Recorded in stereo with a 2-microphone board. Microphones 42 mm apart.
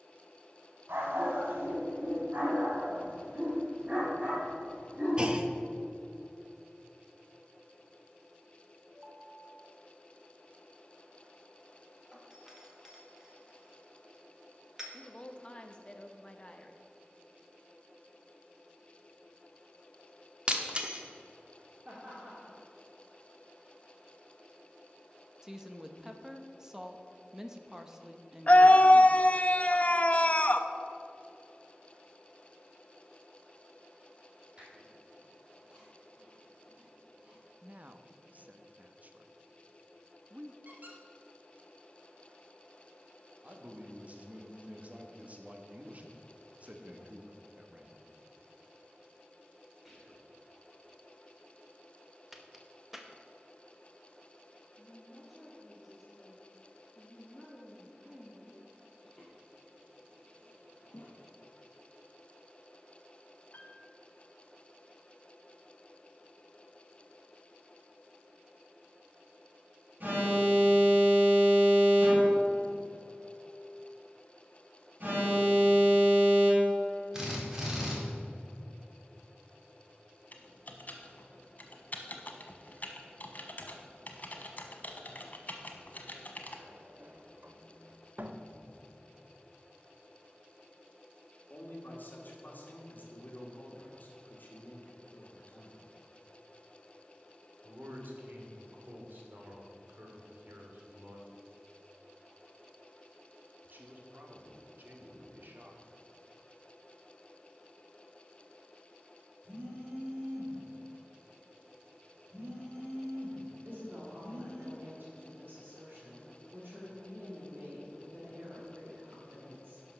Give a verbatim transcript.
Think of old times if they'd opened my diary. Season with pepper, salt, minced parsley, and ah! Now, said the bachelor, we... I believe Missus Moon thinks I dislike Englishmen, said Vancouver at random. Only by such fussing as the widow Walters could she move it before her time. The words came with a cold snarl that curdled Garrick's blood. She was probably genuinely shocked. Isabel offered no answer to this assertion, which her companion made with an air of great confidence.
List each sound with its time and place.
0.9 s a dog barking: 75° right (ahead or behind), 1.7 m; by 5.3 s 25° right (ahead or behind), 4.5 m
5.2 s a clunk: 25° right (ahead or behind), 0.7 m
8.9 s a ringtone: 15° right (ahead or behind), 2.5 m
12.1 s a doorbell: 15° right (ahead or behind), 1.7 m
14.9 s a woman speaking: 25° left (ahead or behind), 0.8 m
20.5 s breaking glass: 30° right (ahead or behind), 1.0 m
21.9 s laughter: 30° right (ahead or behind), 1.6 m
25.4 s a woman speaking: 15° right (ahead or behind), 0.7 m
28.5 s a scream: 35° left (ahead or behind), 0.6 m
34.6 s a squeak: 30° right (ahead or behind), 2.5 m
37.6 s a woman speaking: 45° right (ahead or behind), 0.6 m
40.6 s a squeak: 50° right (ahead or behind), 1.5 m
43.4 s a man speaking: 40° right (ahead or behind), 1.2 m
49.9 s whispering: 5° right (ahead or behind), 3 m
52.3 s a crack: 10° right (ahead or behind), 0.8 m
54.8 s a woman speaking: 5° right (ahead or behind), 1.6 m
59.0 s footsteps: 10° left (ahead or behind), 1.8 m; by 61.3 s 50° left (ahead or behind), 1.4 m
63.5 s a piano: 55° left (ahead or behind), 1.1 m
70.0 s an alarm: 50° right (ahead or behind), 2.5 m
77.1 s a drill: 15° right (ahead or behind), 2.5 m
80.3 s typing on a keyboard: 45° left (ahead or behind), 1.1 m
86.7 s a sliding door: 45° right (ahead or behind), 0.6 m
88.5 s an explosion: 10° left (ahead or behind), 3.5 m
91.5 s a man speaking: 50° left (ahead or behind), 1.7 m
97.6 s a man speaking: 55° right (ahead or behind), 2 m
103.6 s a man speaking: 55° right (ahead or behind), 1.5 m
109.4 s a phone buzzing: 75° right (ahead or behind), 3 m
113.7 s a woman speaking: 60° right (ahead or behind), 2.5 m